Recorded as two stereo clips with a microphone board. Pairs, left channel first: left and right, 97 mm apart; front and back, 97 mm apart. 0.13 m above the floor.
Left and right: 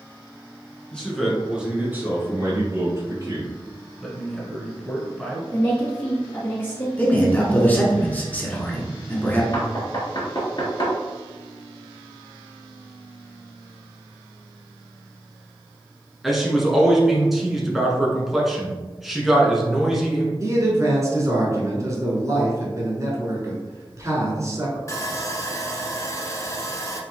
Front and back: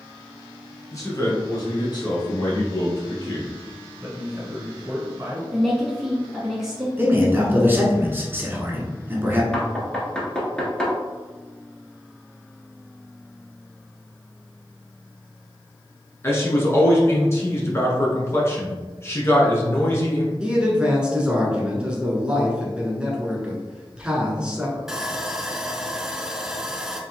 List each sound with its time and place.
0.9 s a man speaking: 25° left, 1.5 m; by 3.6 s 40° right, 3 m
4.0 s a man speaking: 170° left, 1.6 m
5.5 s a woman speaking: 95° left, 1.1 m
7.0 s a man speaking: 140° left, 1.1 m
9.5 s knocking: 75° left, 1.4 m
16.2 s a man speaking: 5° right, 1.1 m
20.4 s a man speaking: 110° right, 1.3 m
24.9 s sawing: 100° left, 0.7 m